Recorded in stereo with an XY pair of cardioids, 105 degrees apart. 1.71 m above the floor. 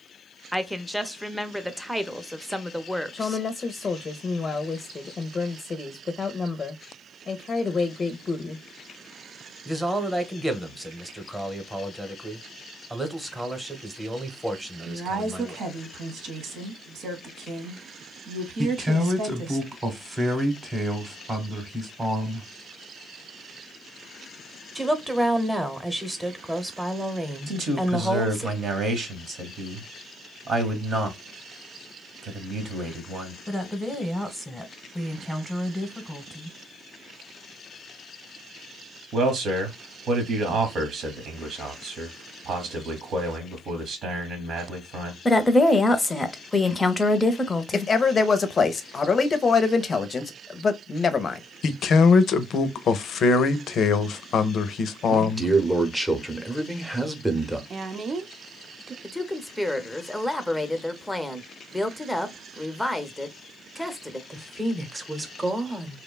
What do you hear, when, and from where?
0.5 s a woman speaking: 5° left, 0.5 m
3.1 s a woman speaking: 35° left, 0.6 m
9.7 s a man speaking: 5° right, 0.9 m
14.9 s a woman speaking: 70° right, 1.1 m
18.6 s a man speaking: 25° right, 1.0 m
24.8 s a woman speaking: 10° right, 0.9 m
27.5 s a man speaking: 50° right, 0.9 m
33.5 s a woman speaking: 5° right, 1.0 m
39.1 s a man speaking: 55° right, 1.0 m
45.2 s a woman speaking: 20° left, 0.7 m
47.7 s a man speaking: 40° left, 0.6 m
51.6 s a man speaking: 60° left, 0.5 m
55.1 s a man speaking: 10° right, 0.8 m
57.7 s a woman speaking: 40° right, 0.6 m
59.0 s a woman speaking: 5° left, 0.6 m
64.3 s a woman speaking: 20° right, 0.8 m